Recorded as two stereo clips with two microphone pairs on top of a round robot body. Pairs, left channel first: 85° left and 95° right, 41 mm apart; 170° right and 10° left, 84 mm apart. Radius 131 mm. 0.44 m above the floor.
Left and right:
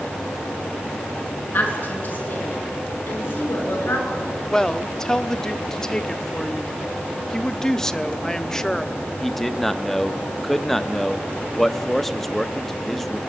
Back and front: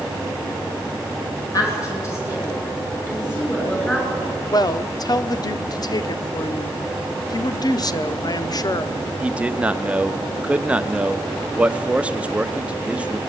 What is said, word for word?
Ask him to stay, and see what will happen. Well, tell the Duke to take it for you. He would do so, I am sure. He did not know, could not know, what force was working to his ruin.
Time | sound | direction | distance
1.5 | a woman speaking | 140° left | 6.5 m
4.5 | a man speaking | 160° left | 1.1 m
9.2 | a man speaking | 20° left | 1.1 m